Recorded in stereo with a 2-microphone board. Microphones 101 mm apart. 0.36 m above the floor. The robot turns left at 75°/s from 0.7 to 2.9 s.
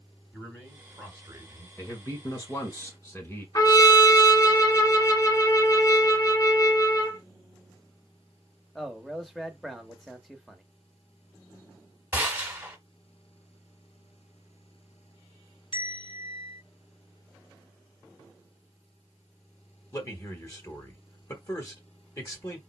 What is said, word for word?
He remained prostrate. They have beaten us once, said he. Oh, Rose Red Brown would sound too funny. Let me hear your story. But first, explain...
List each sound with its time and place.
0.3 s a man speaking: 10° right, 1.5 m; by 1.7 s 85° right, 1.5 m
1.8 s a man speaking: 140° left, 1.7 m; by 3.5 s 55° left, 1.7 m
3.5 s a trumpet: 35° left (ahead or behind), 0.9 m
8.8 s a man speaking: centre (ahead or behind), 0.9 m
12.1 s a gunshot: 15° right (ahead or behind), 1.1 m
15.7 s a bell: 65° left (ahead or behind), 3 m
19.9 s a man speaking: 35° left (ahead or behind), 1.1 m